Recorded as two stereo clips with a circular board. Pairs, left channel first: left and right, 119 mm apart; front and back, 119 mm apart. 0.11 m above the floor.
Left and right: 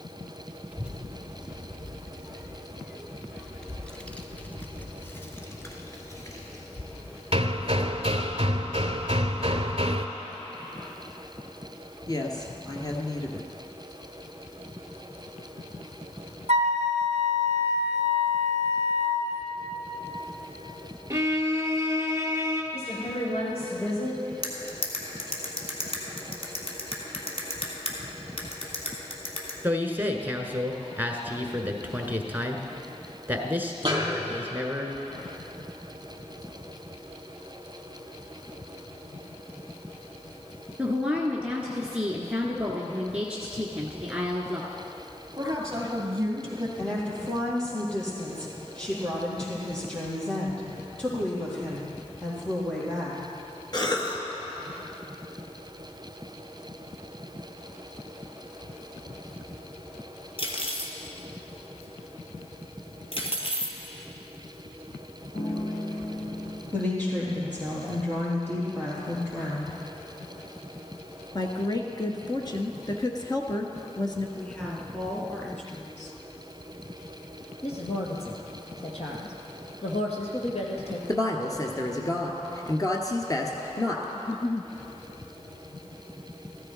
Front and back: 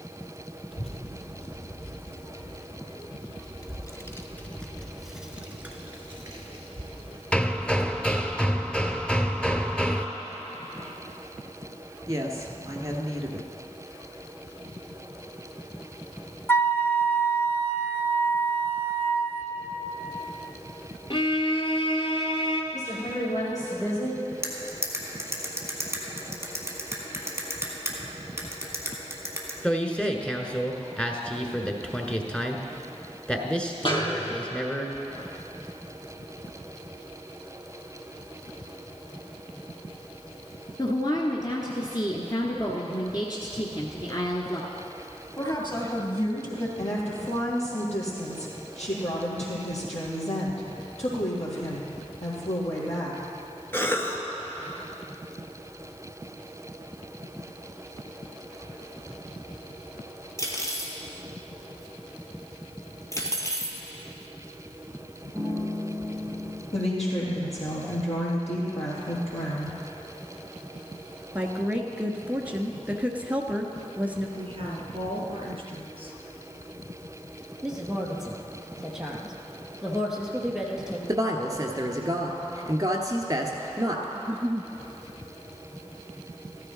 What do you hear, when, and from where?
0.7 s a child speaking: 10° right, 2.5 m; by 7.2 s 145° left, 1.8 m
7.3 s hammering: 80° right, 0.7 m
12.1 s a woman speaking: 130° left, 1.8 m
16.5 s a flute: 70° right, 0.9 m
21.1 s a violin: 30° right, 1.1 m
22.7 s a woman speaking: 55° left, 5.5 m
24.4 s cutlery clinking: 115° left, 1.8 m
29.6 s a man speaking: 60° right, 1.2 m
33.9 s a snare drum: 40° right, 3 m
40.8 s a woman speaking: 15° right, 1.3 m
45.4 s a woman speaking: 40° right, 2.5 m
46.8 s a woman speaking: 10° left, 4 m
53.7 s a cough: 65° left, 1.9 m
60.4 s cutlery clinking: 60° left, 1.7 m
65.3 s a piano: 100° left, 2.0 m
66.7 s a woman speaking: 15° left, 3.5 m
71.3 s a woman speaking: 110° left, 1.3 m
74.4 s a woman speaking: 160° left, 2.5 m
77.6 s a woman speaking: 95° left, 2 m
81.1 s a woman speaking: 135° left, 1.5 m
84.2 s a giggle: 105° left, 0.8 m